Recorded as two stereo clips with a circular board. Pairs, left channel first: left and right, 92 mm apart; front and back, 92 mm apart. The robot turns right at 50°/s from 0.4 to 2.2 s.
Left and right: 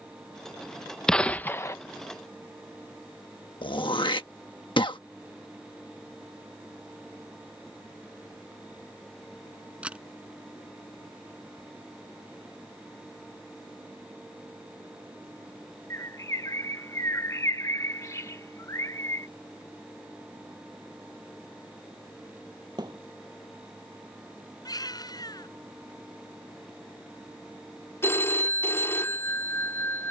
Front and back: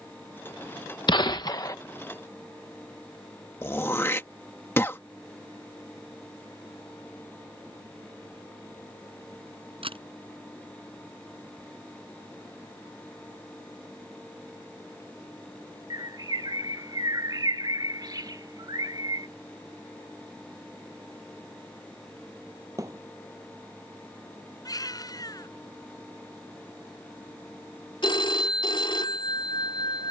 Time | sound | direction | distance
1.1 | a gunshot | 10° left | ?
3.6 | throat clearing | 65° left | ?
9.8 | a camera shutter | 170° right | ?
15.9 | a bird | 140° left | ?
22.8 | a thud | 130° right | ?
24.6 | a baby crying | 45° left | ?
28.0 | a phone ringing | 25° left | ?